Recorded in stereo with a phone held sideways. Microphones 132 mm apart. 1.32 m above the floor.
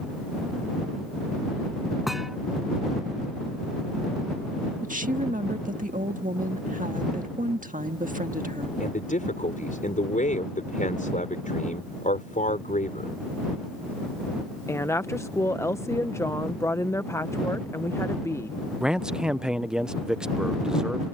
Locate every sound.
2.1 s a thud: centre (ahead or behind)
4.8 s a woman speaking: 85° right
8.8 s a man speaking: 75° left (ahead or behind)
14.7 s a woman speaking: 20° left (ahead or behind)
18.8 s a man speaking: 5° right (ahead or behind)